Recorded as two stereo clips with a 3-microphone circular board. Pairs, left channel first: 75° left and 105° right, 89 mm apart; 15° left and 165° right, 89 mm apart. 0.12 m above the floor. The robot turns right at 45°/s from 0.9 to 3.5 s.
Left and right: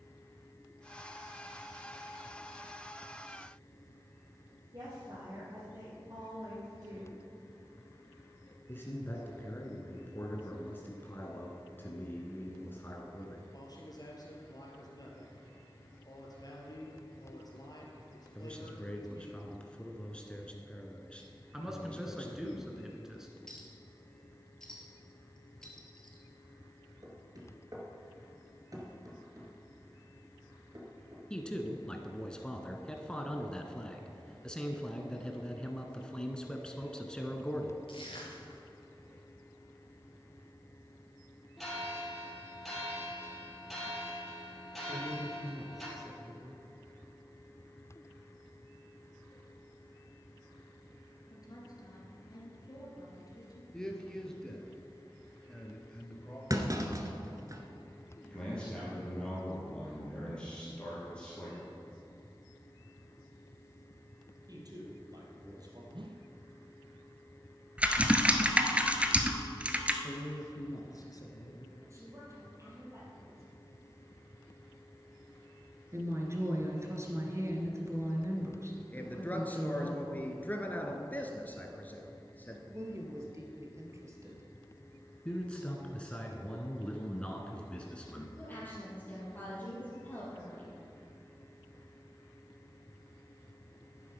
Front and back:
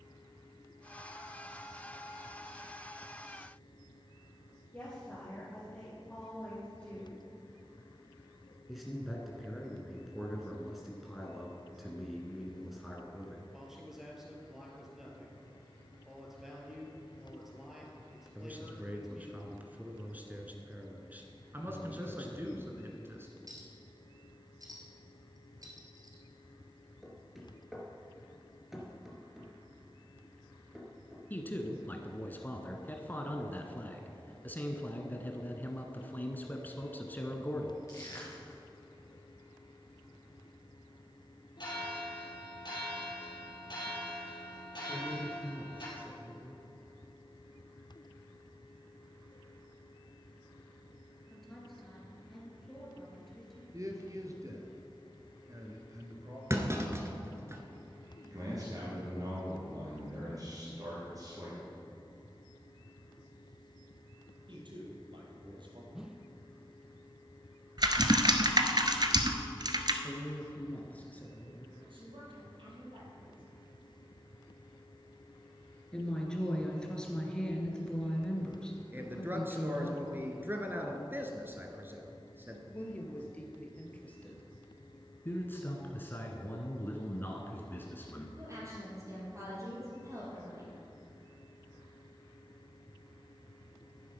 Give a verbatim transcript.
Yes, sire, as they always do. They seemed that dependent and reported her musty pile up to me meaningless hieroglyphic. While she was absent, the lock was nothing. All its value, all its life, its I wish this flavor. braid was found at the foot of those stairs in paradise. I must confess I do, said the hypnotist. He, too, like the boy's father, had fought under that flag, the same flag that had led him up the flame-swept slopes of Cerro Gordo. From time to time, he came implored by me to return. If he is dead, and, and the prophet... He glanced down at an outline there and started slightly. He, too, like the boy's father. Only a few months, said Hilda. She won't have any record. In my joy, I thrust my hand into the line numbers. And the drugstores will be driven out of business, I presume, said William was deeply interested. Beard stopped beside one little knot of businessmen. No action of this demorphology was withheld from William.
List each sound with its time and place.
4.7 s a woman speaking: 60° right, 4 m
8.7 s a man speaking: 105° left, 1.5 m
13.5 s a man speaking: 110° left, 3 m
18.4 s a man speaking: 140° left, 1.4 m
21.5 s a man speaking: 175° left, 1.7 m
23.5 s a clink: 155° left, 1.9 m
27.0 s knocking: 80° right, 1.9 m
31.3 s a man speaking: 10° left, 1.1 m
37.9 s crushing: 70° left, 3 m
41.6 s a bell: 15° right, 3 m
44.9 s a man speaking: 100° right, 2.5 m
51.3 s a woman speaking: 105° left, 2.5 m
53.7 s a man speaking: 155° left, 1.7 m
56.5 s a clunk: 125° right, 1.1 m
58.2 s a man speaking: 155° left, 3.5 m
64.5 s a man speaking: 145° right, 3 m
65.9 s a whoosh: 80° right, 0.9 m
67.8 s typing on a keyboard: 175° right, 0.9 m
70.0 s a man speaking: 80° left, 1.6 m
71.8 s a woman speaking: 160° right, 4 m
75.9 s a woman speaking: 65° right, 1.9 m
78.9 s a man speaking: 140° left, 1.4 m
82.7 s a woman speaking: 55° right, 2 m
85.2 s a man speaking: 15° left, 1.2 m
88.4 s a woman speaking: 145° left, 4.5 m